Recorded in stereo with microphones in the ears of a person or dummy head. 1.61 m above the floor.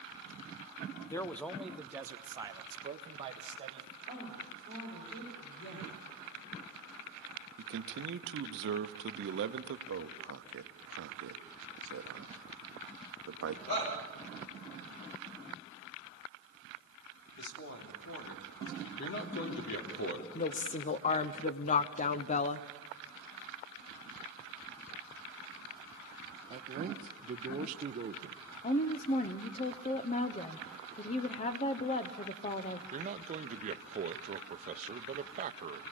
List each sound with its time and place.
1.1 s a man speaking: 15° left (ahead or behind), 0.7 m; by 4.0 s 30° right (ahead or behind), 2.0 m
4.1 s a woman speaking: 75° left (ahead or behind), 6.5 m
7.6 s a man speaking: 60° right (ahead or behind), 1.0 m
9.9 s a man speaking: 65° right (ahead or behind), 1.4 m
13.7 s a shout: 45° left (ahead or behind), 8.5 m
17.4 s a woman speaking: 55° left (ahead or behind), 3 m
19.0 s a man speaking: 70° left (ahead or behind), 3 m
20.4 s a woman speaking: 35° left (ahead or behind), 0.8 m
26.5 s a man speaking: 40° right (ahead or behind), 0.8 m
28.6 s a woman speaking: 35° left (ahead or behind), 1.0 m
32.9 s a man speaking: 40° right (ahead or behind), 0.9 m